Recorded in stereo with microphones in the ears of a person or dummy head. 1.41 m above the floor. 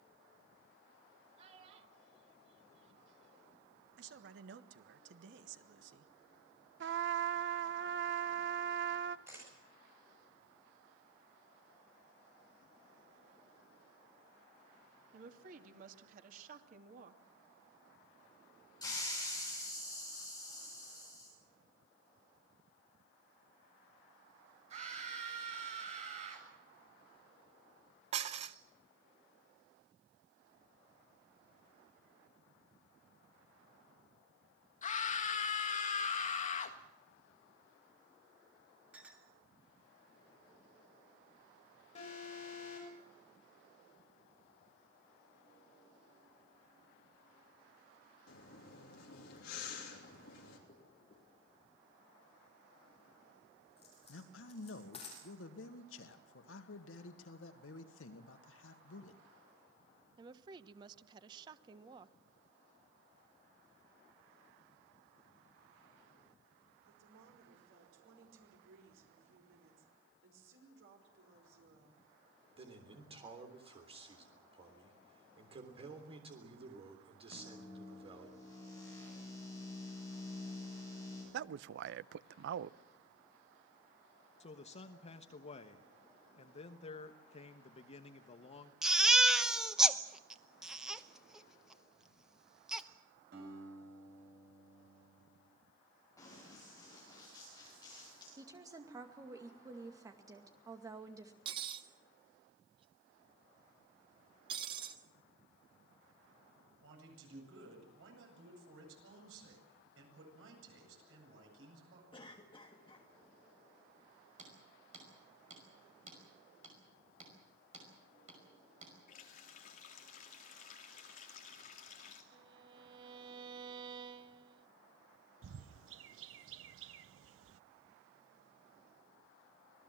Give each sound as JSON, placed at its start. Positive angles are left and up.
{"t": 1.4, "sound": "a child speaking", "side_deg": -40, "distance_m": 3.0}
{"t": 4.0, "sound": "a man speaking", "side_deg": -70, "distance_m": 1.4}
{"t": 6.8, "sound": "a trumpet", "side_deg": -70, "distance_m": 0.8}
{"t": 9.3, "sound": "a camera shutter", "side_deg": -15, "distance_m": 9.0}
{"t": 15.1, "sound": "a woman speaking", "side_deg": -50, "distance_m": 2.0}
{"t": 18.8, "sound": "a hiss", "side_deg": 20, "distance_m": 6.5}
{"t": 24.7, "sound": "a scream", "side_deg": -40, "distance_m": 7.5}
{"t": 28.1, "sound": "dishes clattering", "side_deg": -35, "distance_m": 0.7}
{"t": 34.8, "sound": "a scream", "side_deg": 45, "distance_m": 1.9}
{"t": 38.9, "sound": "a clink", "side_deg": -5, "distance_m": 2.0}
{"t": 42.0, "sound": "an alarm", "side_deg": 40, "distance_m": 6.5}
{"t": 48.3, "sound": "breathing", "side_deg": 70, "distance_m": 3.0}
{"t": 50.7, "sound": "a dropped coin", "side_deg": 35, "distance_m": 5.0}
{"t": 54.1, "sound": "a man speaking", "side_deg": 80, "distance_m": 1.8}
{"t": 60.2, "sound": "a woman speaking", "side_deg": -30, "distance_m": 1.0}
{"t": 66.9, "sound": "a woman speaking", "side_deg": -85, "distance_m": 5.0}
{"t": 72.5, "sound": "a man speaking", "side_deg": -30, "distance_m": 3.5}
{"t": 77.3, "sound": "a microwave", "side_deg": 20, "distance_m": 6.5}
{"t": 81.3, "sound": "a man speaking", "side_deg": -70, "distance_m": 0.7}
{"t": 84.4, "sound": "a man speaking", "side_deg": 40, "distance_m": 1.2}
{"t": 88.8, "sound": "a baby crying", "side_deg": -5, "distance_m": 1.0}
{"t": 93.3, "sound": "a guitar", "side_deg": -65, "distance_m": 7.0}
{"t": 96.2, "sound": "running footsteps", "side_deg": 20, "distance_m": 8.0}
{"t": 98.4, "sound": "a woman speaking", "side_deg": -20, "distance_m": 2.0}
{"t": 101.5, "sound": "cutlery clinking", "side_deg": -30, "distance_m": 1.3}
{"t": 106.8, "sound": "a man speaking", "side_deg": -85, "distance_m": 8.5}
{"t": 112.1, "sound": "a cough", "side_deg": 25, "distance_m": 3.0}
{"t": 114.4, "sound": "hammering", "side_deg": -40, "distance_m": 5.5}
{"t": 119.1, "sound": "a running tap", "side_deg": 55, "distance_m": 2.0}
{"t": 122.3, "sound": "a violin", "side_deg": -25, "distance_m": 0.9}
{"t": 125.4, "sound": "a bird", "side_deg": -85, "distance_m": 0.7}